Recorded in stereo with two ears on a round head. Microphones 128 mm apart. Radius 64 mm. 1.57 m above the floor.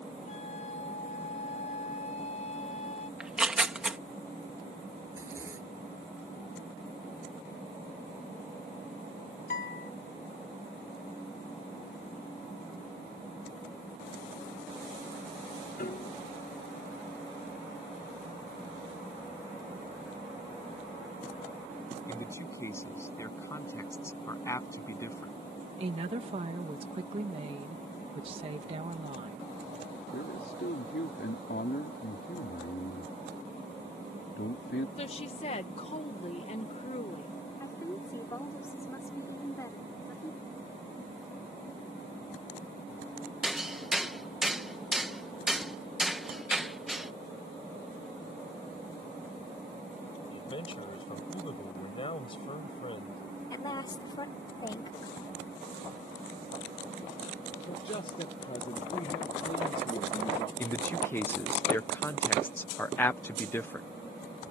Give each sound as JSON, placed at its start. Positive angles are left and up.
{"t": 0.3, "sound": "a flute", "side_deg": 50}
{"t": 3.2, "sound": "tearing paper", "side_deg": -5}
{"t": 5.0, "sound": "a zipper", "side_deg": -20}
{"t": 9.5, "sound": "a guitar", "side_deg": 65}
{"t": 15.8, "sound": "a piano", "side_deg": 65}
{"t": 22.1, "sound": "a man speaking", "side_deg": 20}
{"t": 25.8, "sound": "a woman speaking", "side_deg": -40}
{"t": 30.1, "sound": "a man speaking", "side_deg": 80}
{"t": 35.0, "sound": "a woman speaking", "side_deg": 45}
{"t": 37.6, "sound": "a woman speaking", "side_deg": 20}
{"t": 43.4, "sound": "hammering", "side_deg": -5}
{"t": 50.3, "sound": "a man speaking", "side_deg": 40}
{"t": 53.5, "sound": "a woman speaking", "side_deg": 30}
{"t": 57.7, "sound": "a man speaking", "side_deg": 40}
{"t": 60.6, "sound": "a man speaking", "side_deg": 15}